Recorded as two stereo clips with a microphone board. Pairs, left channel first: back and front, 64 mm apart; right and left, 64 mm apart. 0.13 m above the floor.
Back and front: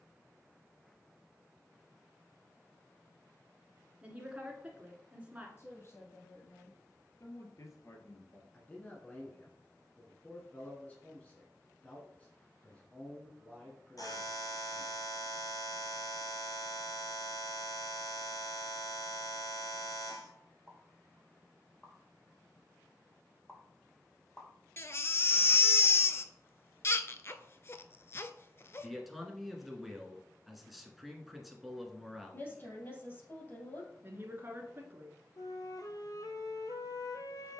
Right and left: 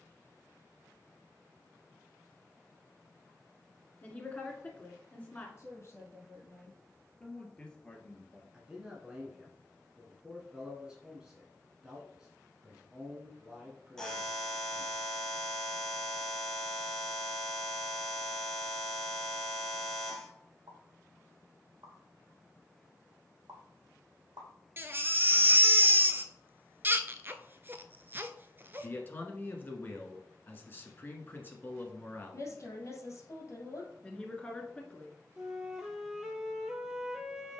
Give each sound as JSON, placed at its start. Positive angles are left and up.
{"t": 4.0, "sound": "a woman speaking", "azimuth_deg": -45, "distance_m": 1.7}
{"t": 5.6, "sound": "a woman speaking", "azimuth_deg": -135, "distance_m": 3.5}
{"t": 7.2, "sound": "a man speaking", "azimuth_deg": -160, "distance_m": 1.8}
{"t": 8.5, "sound": "a man speaking", "azimuth_deg": 150, "distance_m": 1.8}
{"t": 14.0, "sound": "a buzzer", "azimuth_deg": -170, "distance_m": 2.0}
{"t": 20.7, "sound": "a pop", "azimuth_deg": 100, "distance_m": 2.0}
{"t": 24.8, "sound": "a baby crying", "azimuth_deg": 140, "distance_m": 0.5}
{"t": 28.8, "sound": "a man speaking", "azimuth_deg": -85, "distance_m": 1.2}
{"t": 32.3, "sound": "a woman speaking", "azimuth_deg": -130, "distance_m": 2.5}
{"t": 34.0, "sound": "a woman speaking", "azimuth_deg": -25, "distance_m": 1.5}
{"t": 35.4, "sound": "a flute", "azimuth_deg": 170, "distance_m": 0.8}